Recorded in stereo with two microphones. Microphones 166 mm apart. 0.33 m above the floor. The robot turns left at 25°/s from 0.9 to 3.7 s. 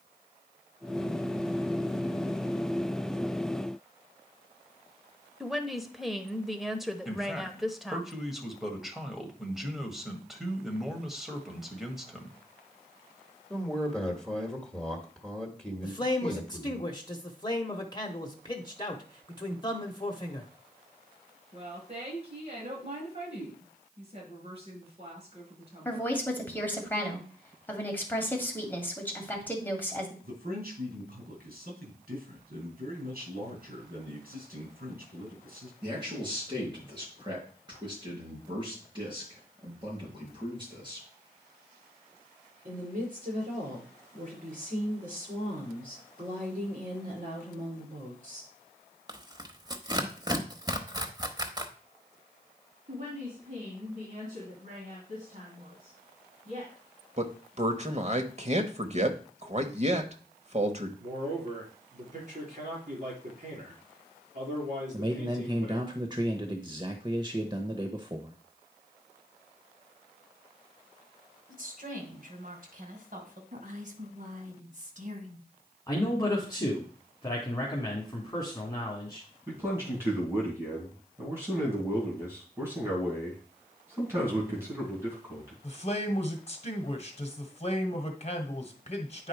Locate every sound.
5.4 s a woman speaking: centre (ahead or behind), 0.9 m
7.0 s a man speaking: centre (ahead or behind), 1.6 m
13.5 s a man speaking: 5° left (ahead or behind), 1.3 m
15.8 s a man speaking: 30° left (ahead or behind), 1.1 m
21.5 s a woman speaking: 40° right (ahead or behind), 6 m
25.9 s a woman speaking: 10° left (ahead or behind), 2.5 m
30.2 s a man speaking: 60° right (ahead or behind), 4.5 m
35.8 s a man speaking: 30° right (ahead or behind), 5.5 m
42.6 s a woman speaking: 50° right (ahead or behind), 5.5 m
49.1 s tearing paper: 25° right (ahead or behind), 0.9 m
52.9 s a woman speaking: 50° right (ahead or behind), 3 m
57.2 s a man speaking: 40° right (ahead or behind), 1.1 m
61.0 s a man speaking: 50° right (ahead or behind), 4.5 m
64.9 s a man speaking: 25° right (ahead or behind), 0.9 m
71.5 s a woman speaking: 55° right (ahead or behind), 2.5 m
73.5 s a woman speaking: 50° right (ahead or behind), 2 m
75.9 s a man speaking: 20° left (ahead or behind), 2 m
79.5 s a man speaking: 15° right (ahead or behind), 3 m
85.6 s a man speaking: 40° left (ahead or behind), 1.5 m